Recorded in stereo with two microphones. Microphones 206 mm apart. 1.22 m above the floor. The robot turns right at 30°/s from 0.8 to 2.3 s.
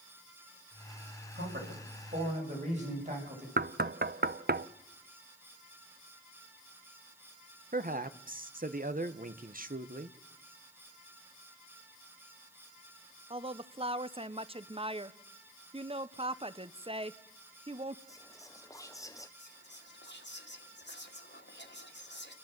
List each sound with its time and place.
1.4 s a man speaking: 65° right (ahead or behind), 6 m; by 3.5 s 35° right (ahead or behind), 6 m
3.6 s knocking: 50° right (ahead or behind), 0.5 m
7.7 s a man speaking: 45° right (ahead or behind), 0.9 m
13.3 s a woman speaking: 25° right (ahead or behind), 0.7 m
18.1 s whispering: 15° left (ahead or behind), 0.6 m
19.4 s whispering: 60° left (ahead or behind), 1.9 m